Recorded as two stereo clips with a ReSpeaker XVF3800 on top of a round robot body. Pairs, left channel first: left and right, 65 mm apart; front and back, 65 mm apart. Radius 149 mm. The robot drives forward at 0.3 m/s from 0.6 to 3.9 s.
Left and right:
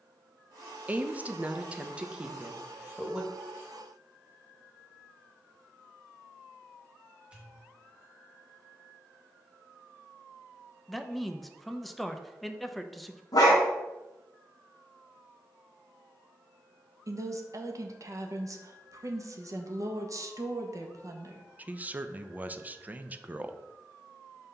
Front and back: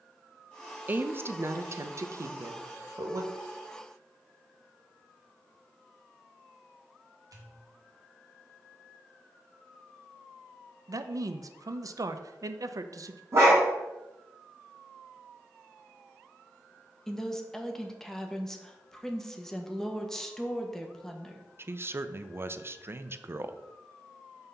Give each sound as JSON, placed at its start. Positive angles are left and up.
{"t": 0.9, "sound": "a woman speaking", "azimuth_deg": -140, "distance_m": 0.7}
{"t": 7.3, "sound": "a pop", "azimuth_deg": -165, "distance_m": 1.5}
{"t": 10.9, "sound": "a man speaking", "azimuth_deg": 180, "distance_m": 0.6}
{"t": 13.3, "sound": "a dog barking", "azimuth_deg": 125, "distance_m": 1.2}
{"t": 17.1, "sound": "a woman speaking", "azimuth_deg": -85, "distance_m": 1.1}
{"t": 21.6, "sound": "a man speaking", "azimuth_deg": -145, "distance_m": 0.6}